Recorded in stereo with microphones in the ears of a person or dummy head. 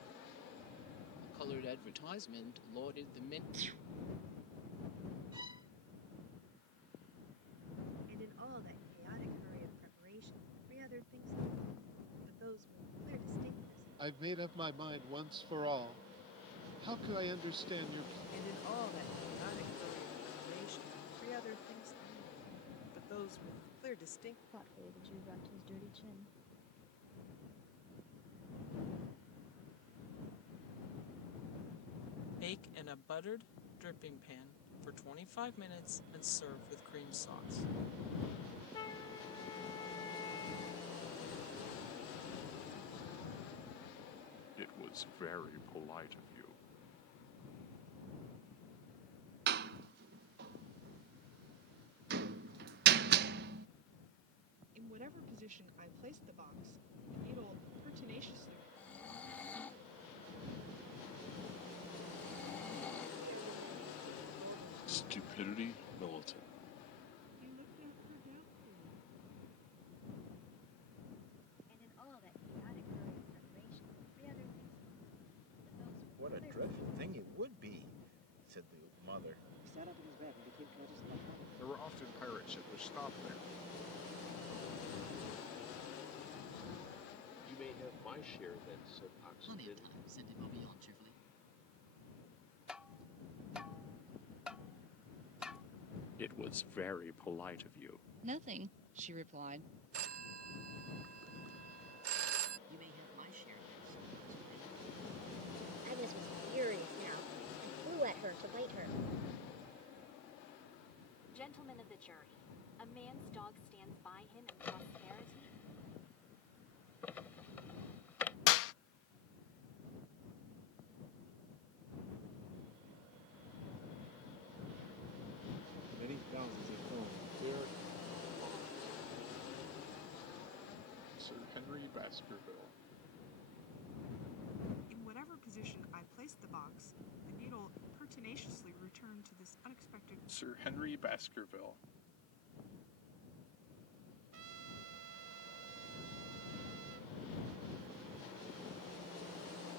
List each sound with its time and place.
1.2 s a woman speaking: 60° left (ahead or behind)
3.5 s a gunshot: 45° right (ahead or behind)
5.3 s a violin: 25° right (ahead or behind)
8.1 s a woman speaking: 60° right (ahead or behind)
14.0 s a man speaking: 20° right (ahead or behind)
18.3 s a woman speaking: 45° left (ahead or behind)
24.5 s a woman speaking: 5° right (ahead or behind)
32.4 s a woman speaking: 70° left (ahead or behind)
38.7 s a flute: 20° left (ahead or behind)
44.6 s a man speaking: 20° left (ahead or behind)
49.5 s a door slam: 55° right (ahead or behind)
54.8 s a woman speaking: 40° right (ahead or behind)
58.8 s snoring: 5° left (ahead or behind)
63.2 s a woman speaking: 90° right
64.9 s a man speaking: 40° left (ahead or behind)
67.4 s a woman speaking: 45° right (ahead or behind)
71.7 s a woman speaking: 10° left (ahead or behind)
76.2 s a man speaking: 60° right (ahead or behind)
79.6 s a man speaking: 40° right (ahead or behind)
81.6 s a man speaking: centre (ahead or behind)
87.5 s a man speaking: 5° left (ahead or behind)
89.5 s a man speaking: 80° right
92.7 s tapping: 5° right (ahead or behind)
96.2 s a man speaking: 5° left (ahead or behind)
98.2 s a woman speaking: 40° right (ahead or behind)
99.9 s a phone ringing: 85° right
102.7 s a man speaking: 45° right (ahead or behind)
105.8 s a woman speaking: 45° right (ahead or behind)
111.3 s a woman speaking: 5° left (ahead or behind)
114.5 s a drawer: 10° left (ahead or behind)
118.5 s a clap: 75° left (ahead or behind)
126.0 s a man speaking: 40° right (ahead or behind)
127.4 s a man speaking: 30° right (ahead or behind)
131.2 s a man speaking: 20° right (ahead or behind)
134.9 s a woman speaking: 45° left (ahead or behind)
140.3 s a man speaking: 40° left (ahead or behind)
144.3 s a trumpet: 75° right (ahead or behind)